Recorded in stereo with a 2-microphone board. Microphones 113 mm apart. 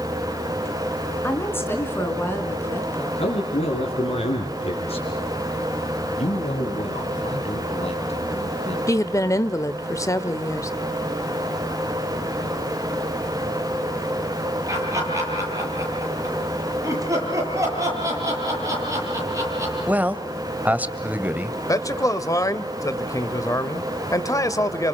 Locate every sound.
1.2 s a woman speaking: 20° left (ahead or behind), 3.5 m
3.2 s a man speaking: 75° left (ahead or behind), 4 m
6.2 s a man speaking: 70° left (ahead or behind), 3.5 m
8.9 s a woman speaking: 30° left (ahead or behind), 0.9 m
14.7 s laughter: 30° right (ahead or behind), 9.5 m
19.9 s a man speaking: 15° right (ahead or behind), 1.5 m
21.7 s a man speaking: 30° left (ahead or behind), 1.4 m